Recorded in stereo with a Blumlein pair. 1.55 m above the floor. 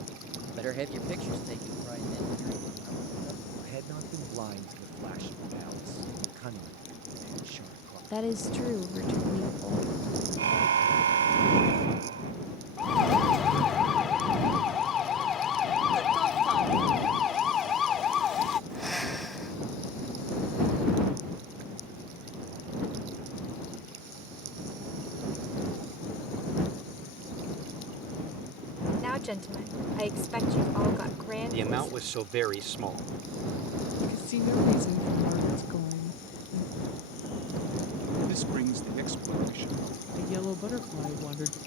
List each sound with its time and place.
0.6 s a man speaking: 45° right; by 3.5 s straight ahead
3.6 s a man speaking: 50° right
8.1 s a woman speaking: 15° left
10.4 s a car horn: 65° right
12.8 s a siren: 25° left
18.7 s breathing: straight ahead
29.0 s a woman speaking: straight ahead
31.5 s a man speaking: 35° right
34.0 s a woman speaking: 60° left
38.3 s a man speaking: 55° right
40.1 s a woman speaking: 20° left